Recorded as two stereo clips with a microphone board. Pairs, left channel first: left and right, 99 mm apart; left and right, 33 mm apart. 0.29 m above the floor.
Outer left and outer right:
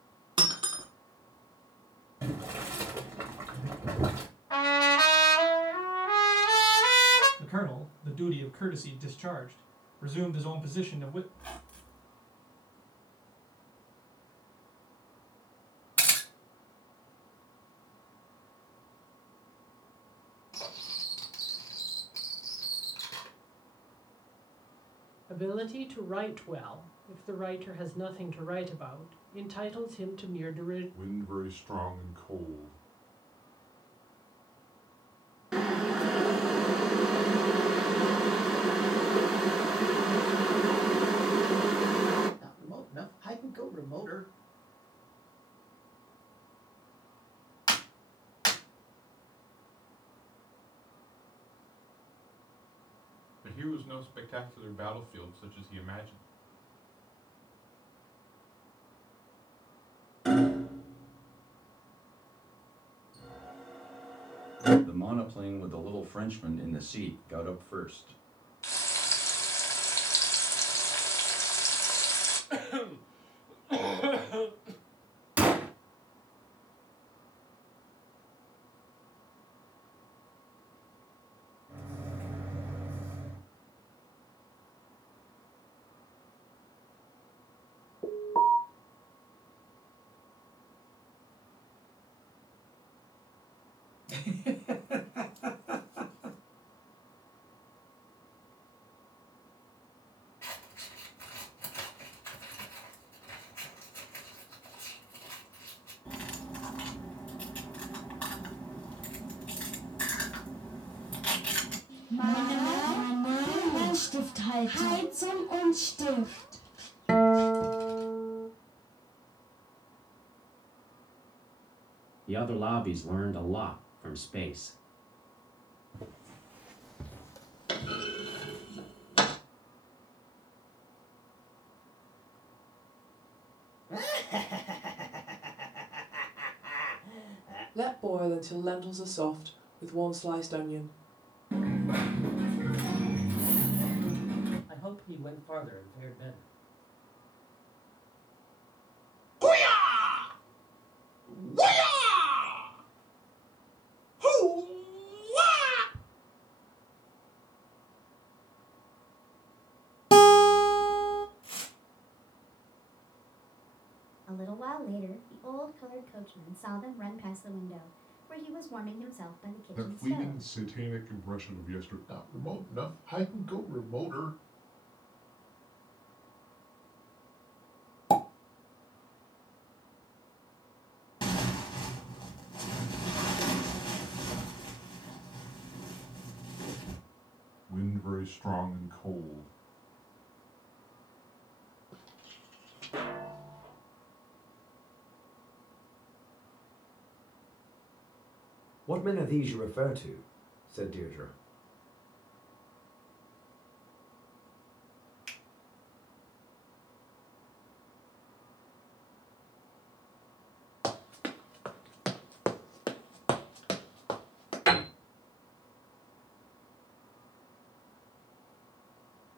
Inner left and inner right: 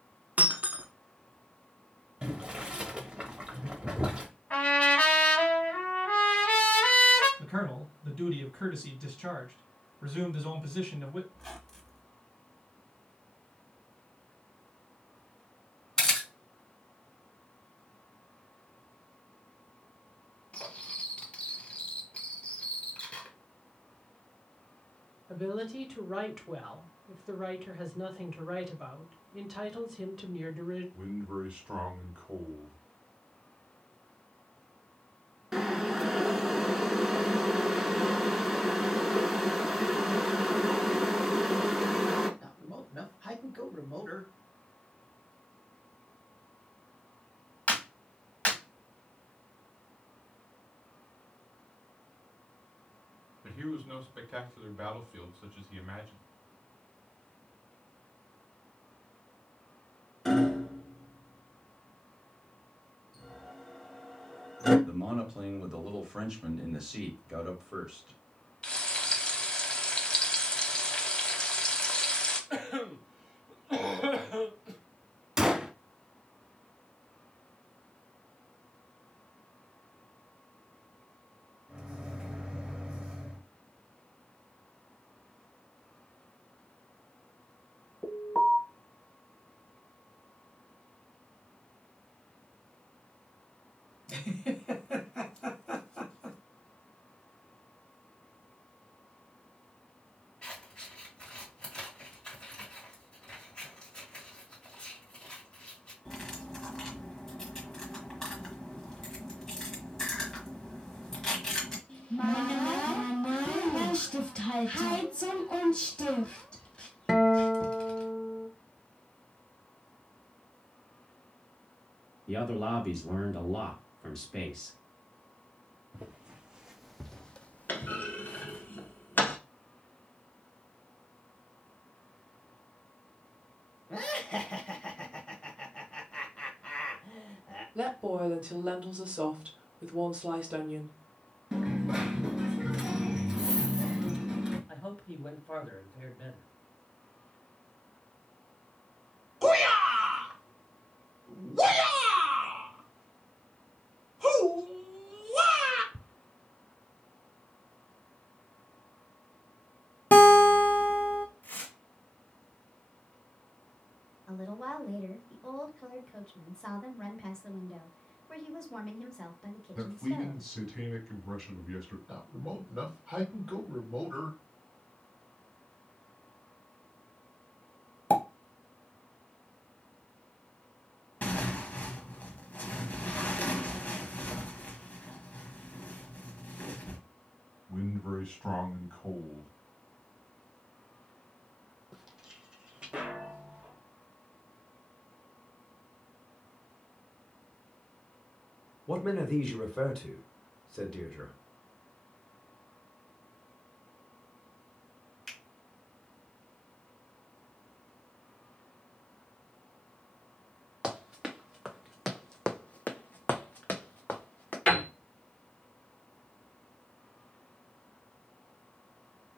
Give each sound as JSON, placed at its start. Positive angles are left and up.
{"t": 0.4, "sound": "breaking glass", "side_deg": -55, "distance_m": 0.8}
{"t": 2.2, "sound": "boiling", "side_deg": -30, "distance_m": 0.9}
{"t": 4.5, "sound": "a trumpet", "side_deg": 45, "distance_m": 1.0}
{"t": 7.4, "sound": "a man speaking", "side_deg": 15, "distance_m": 2.5}
{"t": 11.3, "sound": "a squeak", "side_deg": 15, "distance_m": 0.9}
{"t": 16.0, "sound": "a camera shutter", "side_deg": 20, "distance_m": 1.7}
{"t": 20.5, "sound": "cutlery clinking", "side_deg": 35, "distance_m": 0.8}
{"t": 25.3, "sound": "a woman speaking", "side_deg": -5, "distance_m": 1.1}
{"t": 30.9, "sound": "a man speaking", "side_deg": -30, "distance_m": 1.2}
{"t": 35.5, "sound": "boiling", "side_deg": -5, "distance_m": 0.7}
{"t": 42.4, "sound": "a man speaking", "side_deg": 30, "distance_m": 1.5}
{"t": 47.7, "sound": "a clap", "side_deg": 40, "distance_m": 1.5}
{"t": 53.4, "sound": "a man speaking", "side_deg": -20, "distance_m": 2.0}
{"t": 60.2, "sound": "hammering", "side_deg": 0, "distance_m": 0.6}
{"t": 64.9, "sound": "a man speaking", "side_deg": -15, "distance_m": 1.2}
{"t": 68.6, "sound": "frying", "side_deg": 30, "distance_m": 0.7}
{"t": 72.5, "sound": "a cough", "side_deg": -5, "distance_m": 1.3}
{"t": 75.4, "sound": "a gunshot", "side_deg": -15, "distance_m": 0.7}
{"t": 81.7, "sound": "a microwave", "side_deg": -20, "distance_m": 1.0}
{"t": 88.0, "sound": "an alarm", "side_deg": 35, "distance_m": 1.3}
{"t": 94.1, "sound": "a giggle", "side_deg": 15, "distance_m": 1.8}
{"t": 100.4, "sound": "scissors", "side_deg": 25, "distance_m": 1.8}
{"t": 106.0, "sound": "cutlery clinking", "side_deg": 15, "distance_m": 1.3}
{"t": 111.9, "sound": "a cupboard door", "side_deg": 35, "distance_m": 1.5}
{"t": 117.1, "sound": "a guitar", "side_deg": -5, "distance_m": 0.5}
{"t": 122.3, "sound": "a man speaking", "side_deg": 10, "distance_m": 1.7}
{"t": 125.9, "sound": "footsteps", "side_deg": -40, "distance_m": 0.8}
{"t": 127.7, "sound": "a clunk", "side_deg": 75, "distance_m": 1.0}
{"t": 133.9, "sound": "laughter", "side_deg": 30, "distance_m": 1.2}
{"t": 137.8, "sound": "a woman speaking", "side_deg": -40, "distance_m": 1.0}
{"t": 141.5, "sound": "a dropped coin", "side_deg": -20, "distance_m": 1.0}
{"t": 144.7, "sound": "a man speaking", "side_deg": 40, "distance_m": 1.3}
{"t": 149.4, "sound": "a shout", "side_deg": 0, "distance_m": 1.0}
{"t": 155.9, "sound": "ticking", "side_deg": -15, "distance_m": 1.0}
{"t": 160.1, "sound": "a guitar", "side_deg": 65, "distance_m": 0.8}
{"t": 161.4, "sound": "tearing paper", "side_deg": 65, "distance_m": 1.0}
{"t": 164.3, "sound": "a woman speaking", "side_deg": 20, "distance_m": 1.2}
{"t": 169.8, "sound": "a man speaking", "side_deg": 0, "distance_m": 1.7}
{"t": 172.1, "sound": "a man speaking", "side_deg": -10, "distance_m": 1.6}
{"t": 178.1, "sound": "a pop", "side_deg": 55, "distance_m": 0.7}
{"t": 181.2, "sound": "tearing paper", "side_deg": 50, "distance_m": 0.9}
{"t": 187.7, "sound": "a man speaking", "side_deg": 20, "distance_m": 2.5}
{"t": 191.9, "sound": "footsteps", "side_deg": -5, "distance_m": 0.5}
{"t": 198.9, "sound": "a man speaking", "side_deg": 20, "distance_m": 1.0}
{"t": 205.3, "sound": "a finger snap", "side_deg": 0, "distance_m": 1.9}
{"t": 210.8, "sound": "running footsteps", "side_deg": -25, "distance_m": 1.4}
{"t": 214.7, "sound": "a piano", "side_deg": 35, "distance_m": 1.5}